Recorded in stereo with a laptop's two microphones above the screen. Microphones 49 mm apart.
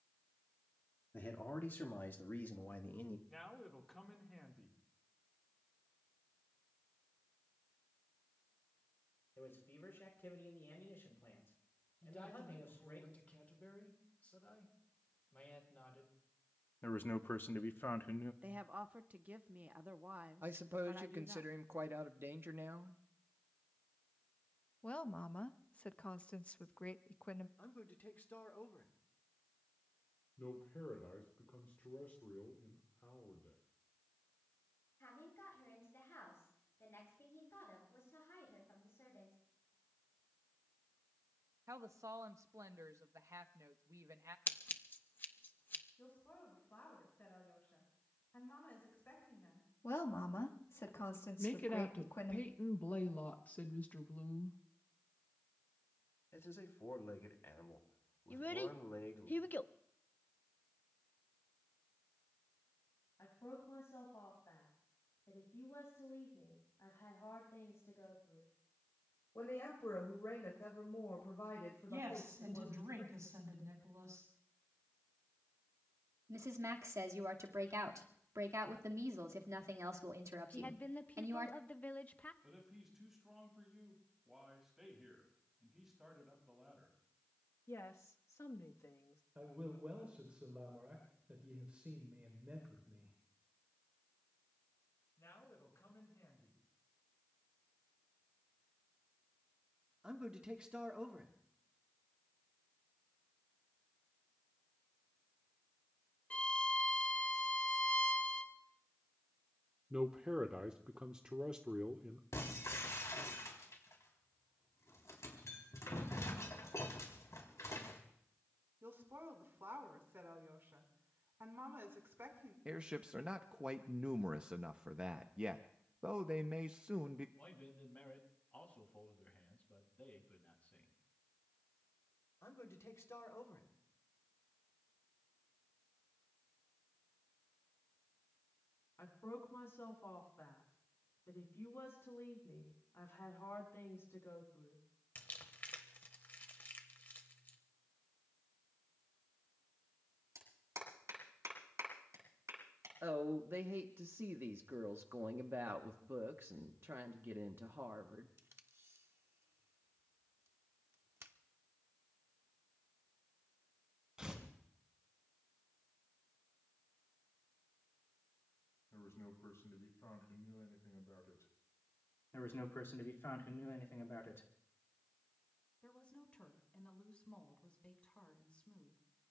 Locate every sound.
1.1 s a man speaking: 45° left (ahead or behind), 2 m; by 3.2 s 40° left (ahead or behind), 1.0 m
3.3 s a man speaking: 5° left (ahead or behind), 1.6 m
9.4 s a man speaking: 50° left (ahead or behind), 3.5 m
12.0 s a man speaking: 30° left (ahead or behind), 4 m
16.8 s a man speaking: 45° left (ahead or behind), 0.8 m
18.4 s a woman speaking: 30° right (ahead or behind), 0.7 m
20.4 s a man speaking: 50° right (ahead or behind), 0.8 m
24.8 s a woman speaking: 30° left (ahead or behind), 0.7 m
27.6 s a man speaking: 35° left (ahead or behind), 1.3 m
30.4 s a man speaking: 45° left (ahead or behind), 3 m
35.0 s a woman speaking: 55° left (ahead or behind), 9.5 m
41.7 s a woman speaking: 80° right, 0.9 m
44.5 s scissors: 40° left (ahead or behind), 1.0 m
46.0 s a woman speaking: 40° left (ahead or behind), 5 m
49.8 s a woman speaking: 60° left (ahead or behind), 1.6 m
51.4 s a woman speaking: 30° left (ahead or behind), 0.8 m
56.3 s a man speaking: 65° left (ahead or behind), 3 m
58.3 s a child speaking: 40° left (ahead or behind), 0.8 m
63.2 s a woman speaking: 90° left, 6 m
69.3 s a woman speaking: 70° left (ahead or behind), 4 m
71.9 s a woman speaking: 85° right, 7 m
76.3 s a woman speaking: 80° right, 2.0 m
80.5 s a woman speaking: 35° left (ahead or behind), 1.0 m
82.4 s a man speaking: 10° right (ahead or behind), 5.5 m
87.7 s a woman speaking: 75° left (ahead or behind), 1.2 m
89.3 s a man speaking: 30° right (ahead or behind), 3.5 m
95.2 s a man speaking: 80° left, 6.5 m
100.0 s a man speaking: 20° right (ahead or behind), 1.3 m
106.3 s a violin: 30° left (ahead or behind), 1.3 m
109.9 s a man speaking: 20° right (ahead or behind), 1.0 m
112.3 s breaking glass: 80° left, 3.5 m
118.8 s a woman speaking: 50° right (ahead or behind), 4.5 m
122.7 s a man speaking: 25° right (ahead or behind), 0.5 m
127.4 s a man speaking: 35° left (ahead or behind), 6 m
132.4 s a man speaking: 80° left, 3 m
139.0 s a woman speaking: 60° left (ahead or behind), 8.5 m
145.2 s crumpling: 35° left (ahead or behind), 1.3 m
150.3 s a clap: 80° right, 6.5 m
153.0 s a woman speaking: 50° right (ahead or behind), 0.9 m
158.4 s tape being pulled: 60° right (ahead or behind), 0.9 m
164.2 s tearing paper: 20° right (ahead or behind), 2 m
168.9 s a man speaking: 75° left (ahead or behind), 6 m
172.3 s a man speaking: 50° left (ahead or behind), 2 m
175.8 s a woman speaking: 25° left (ahead or behind), 5 m